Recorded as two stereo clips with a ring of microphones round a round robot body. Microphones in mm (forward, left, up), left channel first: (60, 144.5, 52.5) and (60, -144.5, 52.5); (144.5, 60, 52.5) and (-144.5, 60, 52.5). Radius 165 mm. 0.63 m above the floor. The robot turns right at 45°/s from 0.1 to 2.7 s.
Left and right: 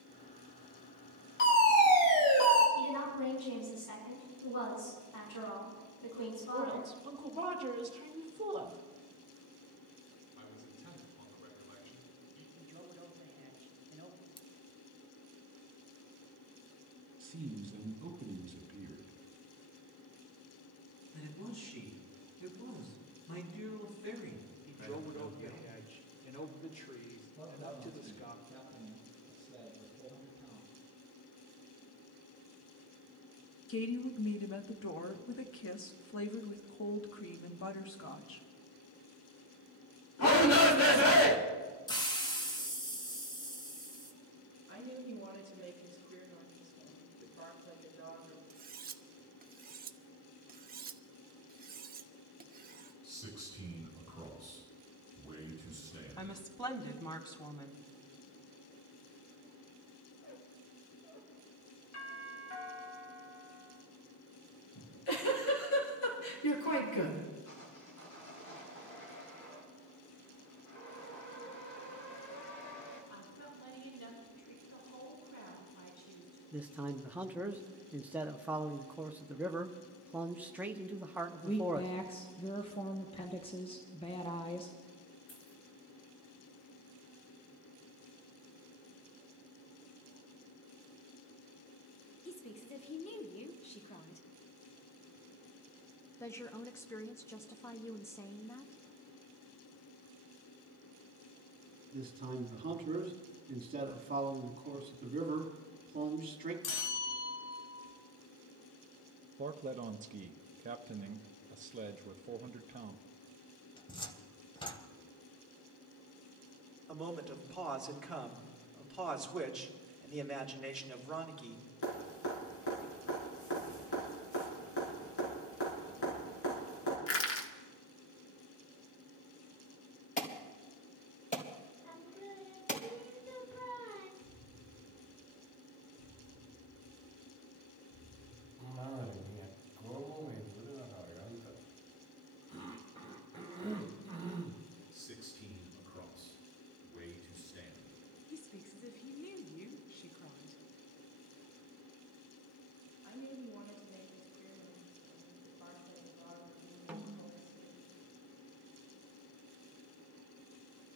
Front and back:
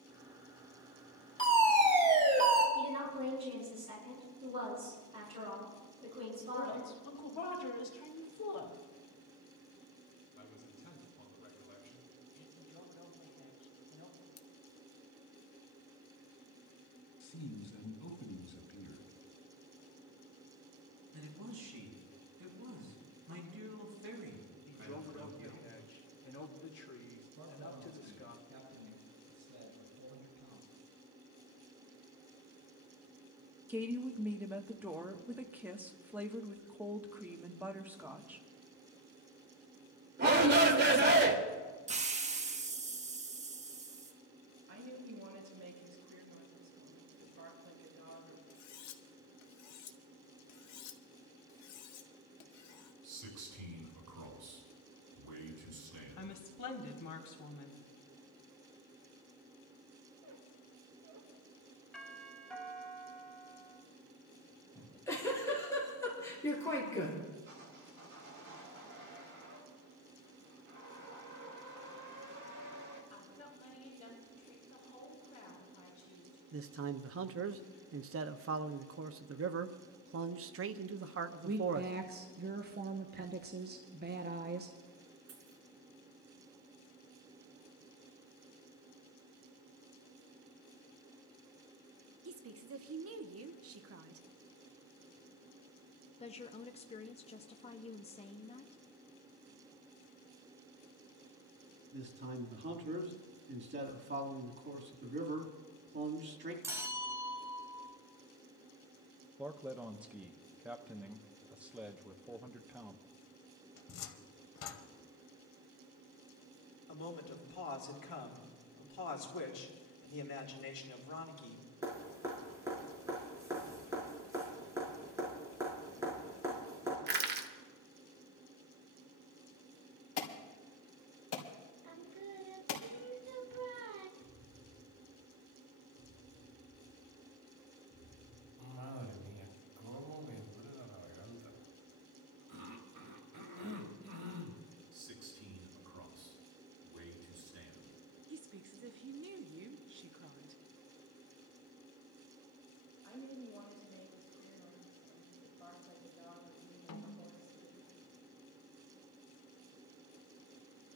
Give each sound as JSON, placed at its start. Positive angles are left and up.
{"t": 1.4, "sound": "a fire alarm", "azimuth_deg": 70, "distance_m": 5.5}
{"t": 2.8, "sound": "a woman speaking", "azimuth_deg": 110, "distance_m": 7.0}
{"t": 6.5, "sound": "a woman speaking", "azimuth_deg": -25, "distance_m": 2.5}
{"t": 10.4, "sound": "a man speaking", "azimuth_deg": 55, "distance_m": 7.0}
{"t": 12.5, "sound": "a man speaking", "azimuth_deg": -25, "distance_m": 3.0}
{"t": 14.4, "sound": "scissors", "azimuth_deg": 20, "distance_m": 0.9}
{"t": 17.2, "sound": "a man speaking", "azimuth_deg": -30, "distance_m": 2.5}
{"t": 21.1, "sound": "a man speaking", "azimuth_deg": 135, "distance_m": 6.0}
{"t": 24.7, "sound": "a man speaking", "azimuth_deg": 30, "distance_m": 2.5}
{"t": 27.4, "sound": "a man speaking", "azimuth_deg": 170, "distance_m": 7.0}
{"t": 33.7, "sound": "a woman speaking", "azimuth_deg": 100, "distance_m": 1.2}
{"t": 40.2, "sound": "a shout", "azimuth_deg": 125, "distance_m": 2.5}
{"t": 41.9, "sound": "a hiss", "azimuth_deg": 150, "distance_m": 1.2}
{"t": 44.7, "sound": "a woman speaking", "azimuth_deg": 140, "distance_m": 5.5}
{"t": 48.5, "sound": "cutlery clinking", "azimuth_deg": -30, "distance_m": 0.9}
{"t": 53.0, "sound": "a man speaking", "azimuth_deg": 160, "distance_m": 6.5}
{"t": 56.2, "sound": "a woman speaking", "azimuth_deg": 15, "distance_m": 3.5}
{"t": 60.1, "sound": "a squeak", "azimuth_deg": 140, "distance_m": 3.5}
{"t": 61.9, "sound": "a doorbell", "azimuth_deg": 85, "distance_m": 3.0}
{"t": 64.8, "sound": "a giggle", "azimuth_deg": 80, "distance_m": 5.0}
{"t": 67.5, "sound": "sawing", "azimuth_deg": 130, "distance_m": 8.5}
{"t": 73.1, "sound": "a woman speaking", "azimuth_deg": 65, "distance_m": 6.0}
{"t": 76.5, "sound": "a man speaking", "azimuth_deg": -175, "distance_m": 0.7}
{"t": 81.4, "sound": "a woman speaking", "azimuth_deg": 150, "distance_m": 0.8}
{"t": 85.3, "sound": "a dropped coin", "azimuth_deg": 145, "distance_m": 4.5}
{"t": 92.2, "sound": "a woman speaking", "azimuth_deg": 155, "distance_m": 1.0}
{"t": 96.2, "sound": "a woman speaking", "azimuth_deg": 25, "distance_m": 0.6}
{"t": 101.9, "sound": "a man speaking", "azimuth_deg": -140, "distance_m": 1.6}
{"t": 106.6, "sound": "a bell", "azimuth_deg": 105, "distance_m": 0.5}
{"t": 109.4, "sound": "a man speaking", "azimuth_deg": -100, "distance_m": 0.6}
{"t": 113.8, "sound": "a cupboard door", "azimuth_deg": 15, "distance_m": 1.0}
{"t": 116.9, "sound": "a man speaking", "azimuth_deg": 0, "distance_m": 3.0}
{"t": 121.8, "sound": "dripping", "azimuth_deg": 100, "distance_m": 5.0}
{"t": 127.1, "sound": "crushing", "azimuth_deg": 130, "distance_m": 1.4}
{"t": 130.2, "sound": "an alarm", "azimuth_deg": 30, "distance_m": 3.0}
{"t": 131.8, "sound": "singing", "azimuth_deg": 170, "distance_m": 1.1}
{"t": 134.2, "sound": "an explosion", "azimuth_deg": 85, "distance_m": 8.0}
{"t": 138.6, "sound": "a cough", "azimuth_deg": 170, "distance_m": 4.5}
{"t": 144.9, "sound": "a man speaking", "azimuth_deg": 145, "distance_m": 6.0}
{"t": 148.3, "sound": "a woman speaking", "azimuth_deg": 140, "distance_m": 0.9}
{"t": 153.0, "sound": "a woman speaking", "azimuth_deg": 75, "distance_m": 4.5}
{"t": 156.9, "sound": "a snare drum", "azimuth_deg": -5, "distance_m": 1.4}